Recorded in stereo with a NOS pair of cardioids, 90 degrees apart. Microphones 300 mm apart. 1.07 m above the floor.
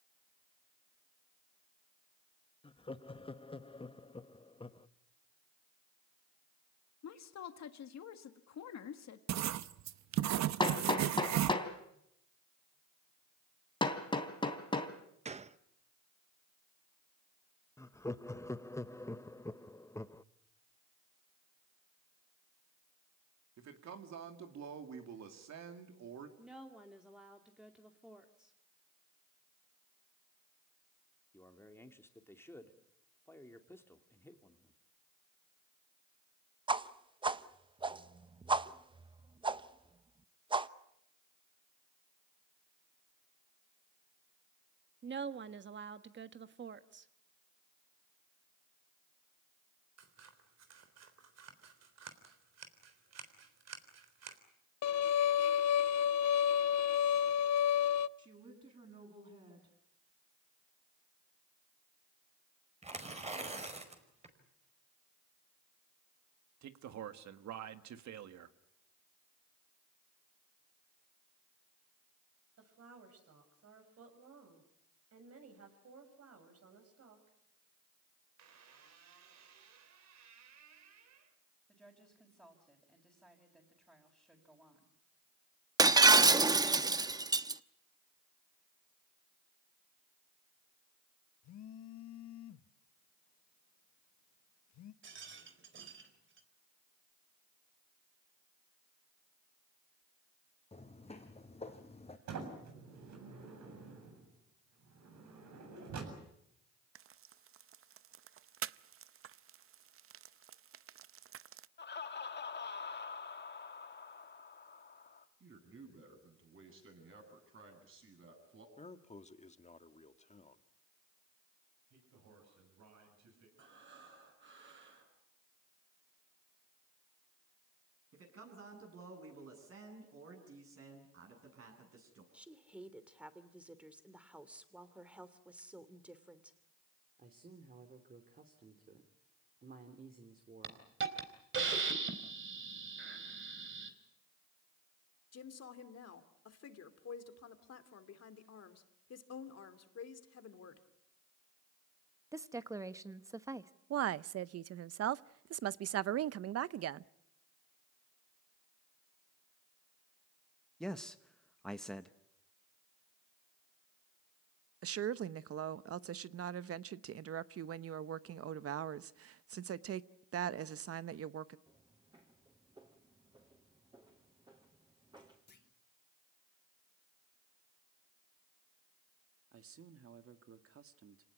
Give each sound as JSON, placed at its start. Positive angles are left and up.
{"t": 2.6, "sound": "laughter", "azimuth_deg": 20, "distance_m": 1.1}
{"t": 7.0, "sound": "a woman speaking", "azimuth_deg": 65, "distance_m": 1.7}
{"t": 9.3, "sound": "writing", "azimuth_deg": -65, "distance_m": 0.9}
{"t": 10.6, "sound": "hammering", "azimuth_deg": 15, "distance_m": 2.5}
{"t": 15.2, "sound": "a gunshot", "azimuth_deg": -25, "distance_m": 1.0}
{"t": 17.8, "sound": "laughter", "azimuth_deg": 10, "distance_m": 0.9}
{"t": 23.6, "sound": "a man speaking", "azimuth_deg": -65, "distance_m": 2.5}
{"t": 26.4, "sound": "a woman speaking", "azimuth_deg": -5, "distance_m": 2.5}
{"t": 31.3, "sound": "a man speaking", "azimuth_deg": 10, "distance_m": 2.5}
{"t": 36.7, "sound": "a whoosh", "azimuth_deg": -15, "distance_m": 0.9}
{"t": 45.0, "sound": "a woman speaking", "azimuth_deg": -40, "distance_m": 1.4}
{"t": 50.0, "sound": "scissors", "azimuth_deg": -60, "distance_m": 3.5}
{"t": 54.8, "sound": "a violin", "azimuth_deg": 65, "distance_m": 0.7}
{"t": 58.2, "sound": "a woman speaking", "azimuth_deg": -25, "distance_m": 8.0}
{"t": 62.8, "sound": "tearing paper", "azimuth_deg": -20, "distance_m": 4.5}
{"t": 66.6, "sound": "a man speaking", "azimuth_deg": -70, "distance_m": 1.8}
{"t": 72.6, "sound": "a woman speaking", "azimuth_deg": -55, "distance_m": 7.5}
{"t": 78.4, "sound": "a squeak", "azimuth_deg": -65, "distance_m": 3.5}
{"t": 81.7, "sound": "a woman speaking", "azimuth_deg": -5, "distance_m": 5.5}
{"t": 85.8, "sound": "breaking glass", "azimuth_deg": -15, "distance_m": 0.9}
{"t": 91.4, "sound": "a phone buzzing", "azimuth_deg": 65, "distance_m": 1.1}
{"t": 95.0, "sound": "a rattle", "azimuth_deg": -40, "distance_m": 3.0}
{"t": 100.7, "sound": "footsteps", "azimuth_deg": 20, "distance_m": 3.5}
{"t": 102.3, "sound": "a sliding door", "azimuth_deg": -70, "distance_m": 8.0}
{"t": 107.0, "sound": "frying", "azimuth_deg": -50, "distance_m": 0.6}
{"t": 111.8, "sound": "laughter", "azimuth_deg": 35, "distance_m": 2.0}
{"t": 115.4, "sound": "a man speaking", "azimuth_deg": -45, "distance_m": 9.5}
{"t": 118.8, "sound": "a man speaking", "azimuth_deg": 20, "distance_m": 1.8}
{"t": 121.9, "sound": "a man speaking", "azimuth_deg": -70, "distance_m": 8.0}
{"t": 123.6, "sound": "breathing", "azimuth_deg": -40, "distance_m": 9.0}
{"t": 128.1, "sound": "a man speaking", "azimuth_deg": -50, "distance_m": 8.5}
{"t": 132.3, "sound": "a woman speaking", "azimuth_deg": -5, "distance_m": 2.5}
{"t": 137.2, "sound": "a man speaking", "azimuth_deg": -30, "distance_m": 3.0}
{"t": 140.6, "sound": "a hiss", "azimuth_deg": -40, "distance_m": 4.0}
{"t": 145.3, "sound": "a woman speaking", "azimuth_deg": 55, "distance_m": 3.0}
{"t": 152.3, "sound": "a woman speaking", "azimuth_deg": -10, "distance_m": 1.3}
{"t": 153.9, "sound": "a woman speaking", "azimuth_deg": -55, "distance_m": 0.7}
{"t": 160.8, "sound": "a man speaking", "azimuth_deg": 0, "distance_m": 1.0}
{"t": 164.8, "sound": "a woman speaking", "azimuth_deg": -50, "distance_m": 0.9}
{"t": 171.7, "sound": "footsteps", "azimuth_deg": -15, "distance_m": 5.0}
{"t": 175.5, "sound": "a clunk", "azimuth_deg": 35, "distance_m": 4.0}
{"t": 179.5, "sound": "a man speaking", "azimuth_deg": -50, "distance_m": 1.8}